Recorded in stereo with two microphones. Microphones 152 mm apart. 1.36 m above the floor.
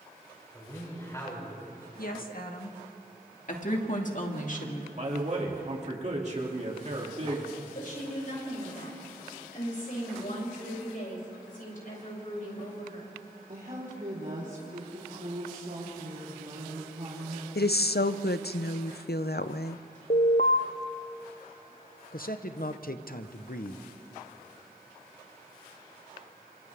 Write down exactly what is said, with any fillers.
Yes, Adam. At three points only, shouldn't. By the way, Humphrey Good showed me a pair of figs. But she knew nothing of that, and the same one true faith seemed ever brooding over her. I helped her thus with the cold welfare. It is so good to know you feel that way. Cosette did not take time to breathe.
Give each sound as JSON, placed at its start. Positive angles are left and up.
{"t": 0.5, "sound": "a man speaking", "side_deg": 25, "distance_m": 6.5}
{"t": 2.0, "sound": "a woman speaking", "side_deg": 65, "distance_m": 1.7}
{"t": 3.5, "sound": "a woman speaking", "side_deg": 55, "distance_m": 2.0}
{"t": 5.0, "sound": "a man speaking", "side_deg": -45, "distance_m": 2.5}
{"t": 7.8, "sound": "a woman speaking", "side_deg": 60, "distance_m": 7.5}
{"t": 13.5, "sound": "a woman speaking", "side_deg": -55, "distance_m": 3.5}
{"t": 17.6, "sound": "a woman speaking", "side_deg": 85, "distance_m": 0.6}
{"t": 20.1, "sound": "an alarm", "side_deg": 60, "distance_m": 0.8}
{"t": 22.1, "sound": "a man speaking", "side_deg": 65, "distance_m": 1.0}